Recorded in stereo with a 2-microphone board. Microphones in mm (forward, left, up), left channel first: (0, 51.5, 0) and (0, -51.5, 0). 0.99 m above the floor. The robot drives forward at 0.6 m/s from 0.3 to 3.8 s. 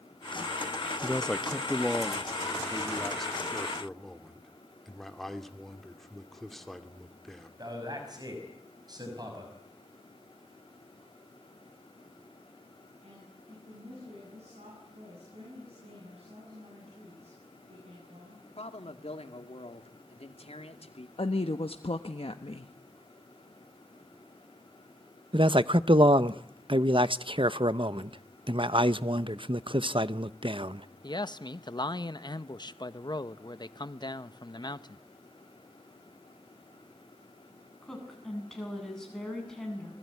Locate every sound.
1.0 s a man speaking: 10° left (ahead or behind), 0.7 m; by 7.5 s 5° left (ahead or behind), 2.5 m
7.6 s a man speaking: 40° right (ahead or behind), 6 m
13.0 s a woman speaking: 85° right, 9.5 m
18.6 s a man speaking: 75° left (ahead or behind), 2 m
21.2 s a woman speaking: 70° left (ahead or behind), 1.1 m
25.3 s a man speaking: 55° right (ahead or behind), 0.7 m
31.0 s a man speaking: 45° left (ahead or behind), 1.0 m
37.8 s a woman speaking: 5° left (ahead or behind), 8.5 m